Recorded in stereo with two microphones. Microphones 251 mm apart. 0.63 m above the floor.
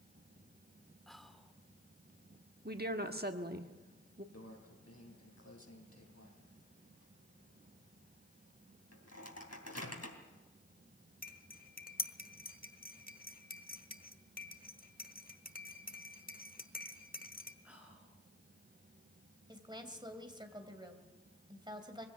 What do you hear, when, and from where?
1.1 s whispering: centre (ahead or behind), 2 m
2.6 s a woman speaking: 40° right (ahead or behind), 1.5 m
4.3 s a microwave: 85° left, 3 m
11.2 s cutlery clinking: 35° left (ahead or behind), 1.1 m
17.6 s whispering: 5° right (ahead or behind), 7 m
19.5 s a woman speaking: 20° right (ahead or behind), 2.5 m